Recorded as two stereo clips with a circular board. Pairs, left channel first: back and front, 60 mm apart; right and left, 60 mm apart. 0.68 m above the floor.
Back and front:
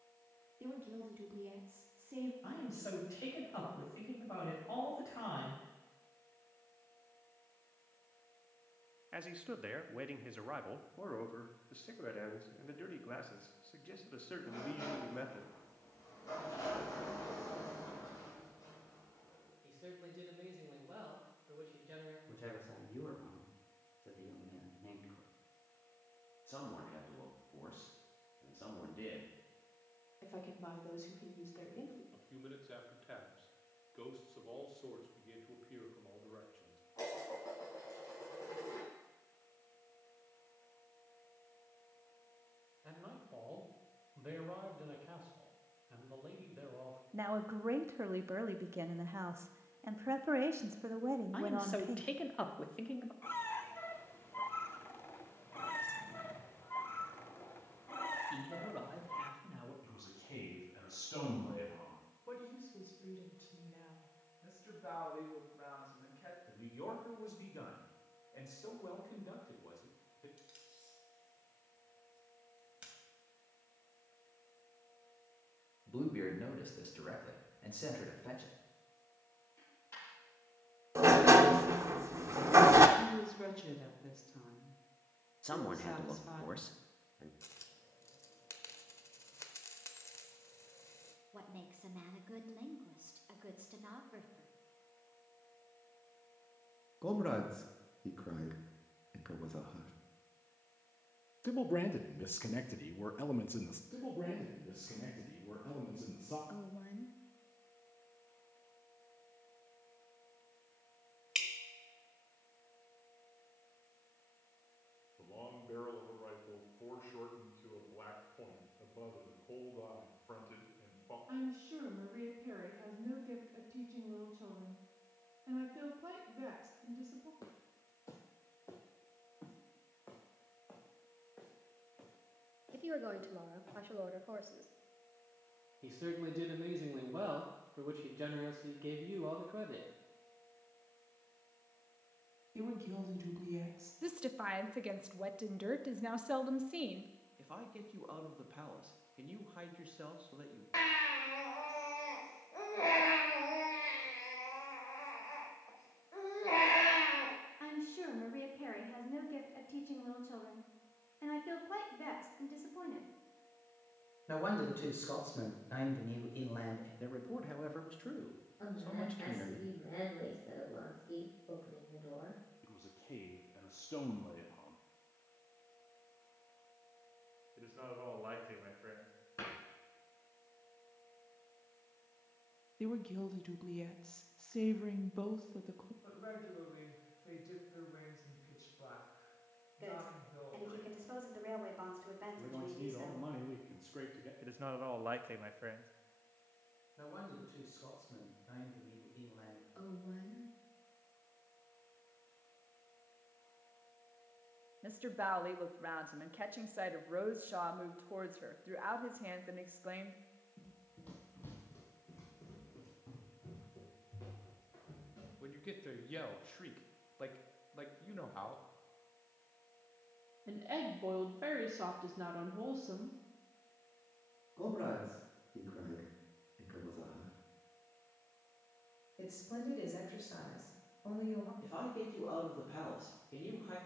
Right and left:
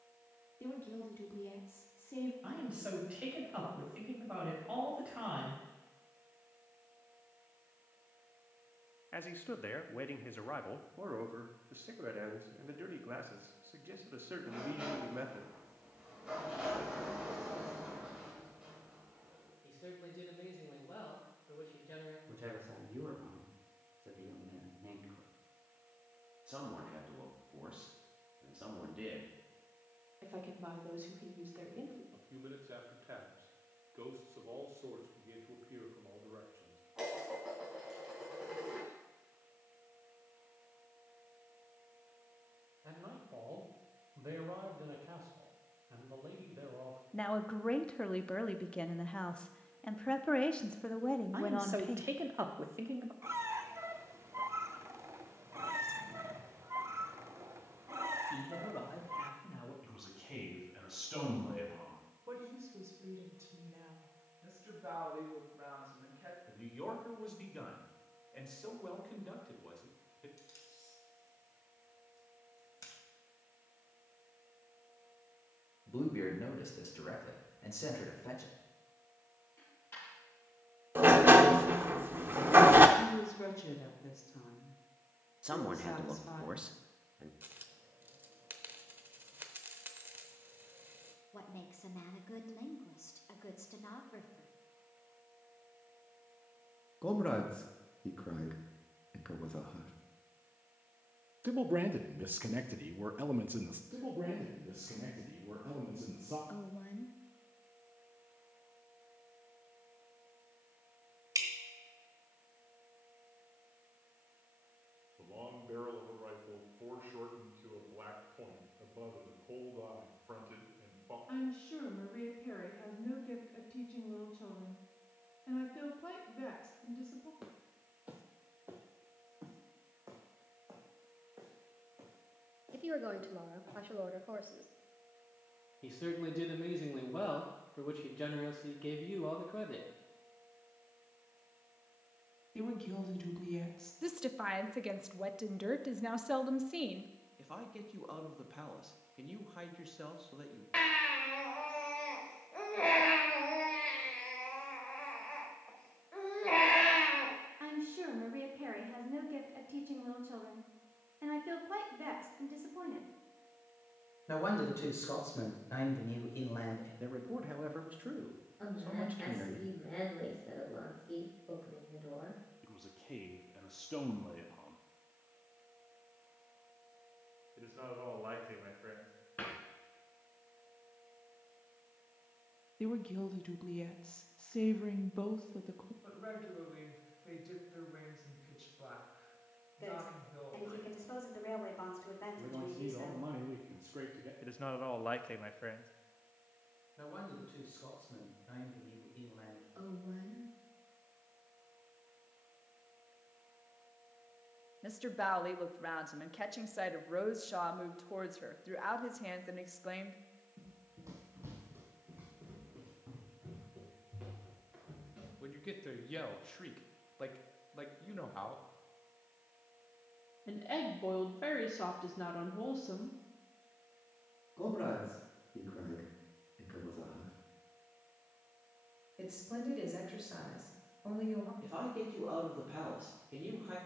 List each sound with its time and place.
0.6 s a woman speaking: 50° right, 1.9 m
2.4 s a woman speaking: 155° left, 4.5 m
9.1 s a man speaking: 65° right, 0.7 m
11.0 s a man speaking: 120° left, 1.1 m
14.4 s a sliding door: 165° left, 3.5 m
19.6 s a man speaking: 70° right, 2 m
22.3 s a man speaking: 130° left, 2.5 m
26.5 s a man speaking: 150° left, 1.5 m
30.2 s a woman speaking: 140° left, 1.8 m
32.1 s a man speaking: 95° left, 1.7 m
37.0 s dishes clattering: 170° left, 3.5 m
42.8 s a man speaking: 75° left, 2.5 m
47.1 s a woman speaking: 25° right, 0.7 m
51.3 s a woman speaking: 110° left, 0.9 m
53.2 s a squeak: 125° left, 0.6 m
58.3 s a man speaking: 95° right, 1.5 m
59.8 s a man speaking: 175° left, 3 m
62.3 s a woman speaking: 120° left, 2 m
64.4 s a woman speaking: 130° left, 5 m
66.5 s a man speaking: 170° right, 2 m
70.4 s tape being pulled: 70° right, 2 m
75.9 s a man speaking: 125° right, 2.0 m
79.6 s a dropped coin: 140° right, 5 m
81.0 s a sliding door: 35° left, 0.6 m
83.0 s a woman speaking: 105° right, 1.7 m
85.4 s a man speaking: 135° left, 0.7 m
87.4 s a dropped coin: 140° left, 0.7 m
91.3 s a woman speaking: 60° right, 1.2 m
97.0 s a man speaking: 125° right, 1.1 m
101.4 s a man speaking: 135° left, 0.8 m
103.9 s a man speaking: 120° left, 1.8 m
106.5 s a woman speaking: 140° right, 0.8 m
111.3 s dripping: 80° left, 1.3 m
115.2 s a man speaking: 135° left, 2 m
121.3 s a woman speaking: 45° right, 1.6 m
127.4 s footsteps: 170° left, 1.5 m; by 133.7 s 100° left, 5 m
132.7 s a woman speaking: 40° left, 0.8 m
135.8 s a man speaking: 35° right, 1.0 m
142.6 s a woman speaking: 15° right, 1.8 m
144.0 s a woman speaking: 30° left, 0.6 m
147.4 s a woman speaking: 20° left, 0.9 m
150.7 s a baby crying: 160° right, 1.7 m
157.6 s a woman speaking: 135° left, 1.8 m
164.3 s a man speaking: 130° right, 2 m
167.0 s a man speaking: 125° left, 1.3 m
168.6 s a woman speaking: 165° right, 1.9 m
172.6 s a man speaking: 175° right, 0.7 m
177.6 s a man speaking: 50° left, 1.7 m
179.4 s a cupboard door: 150° right, 2.5 m
182.8 s a woman speaking: 130° right, 0.6 m
186.0 s a woman speaking: 175° right, 3.5 m
189.8 s a woman speaking: 60° right, 2.5 m
192.4 s a man speaking: 90° left, 1.0 m
194.4 s a man speaking: 35° right, 0.6 m
197.0 s a man speaking: 150° right, 2.5 m
199.8 s a woman speaking: 115° left, 1.8 m
204.8 s a woman speaking: straight ahead, 0.6 m
210.6 s running footsteps: 95° left, 1.4 m; by 215.3 s 165° left, 5 m
215.4 s a man speaking: 145° right, 1.0 m
220.5 s a woman speaking: 45° right, 1.0 m
224.6 s a man speaking: 140° right, 5 m
229.2 s a woman speaking: 170° left, 3.5 m
231.6 s a woman speaking: 145° left, 2 m